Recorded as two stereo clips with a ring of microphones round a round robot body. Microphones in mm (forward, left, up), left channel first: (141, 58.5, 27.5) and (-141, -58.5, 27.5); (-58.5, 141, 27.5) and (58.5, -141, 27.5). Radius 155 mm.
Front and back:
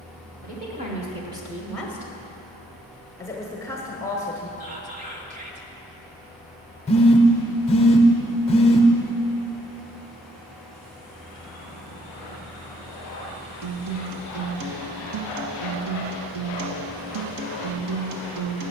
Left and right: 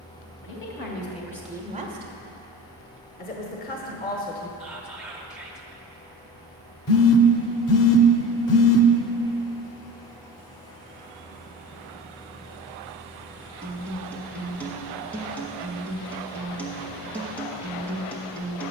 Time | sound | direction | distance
0.4 | a woman speaking | 145° left | 1.7 m
3.2 | a woman speaking | 95° left | 1.0 m
4.6 | whispering | 150° right | 1.0 m
6.9 | a phone buzzing | 85° left | 0.7 m
13.6 | a guitar | 160° right | 1.2 m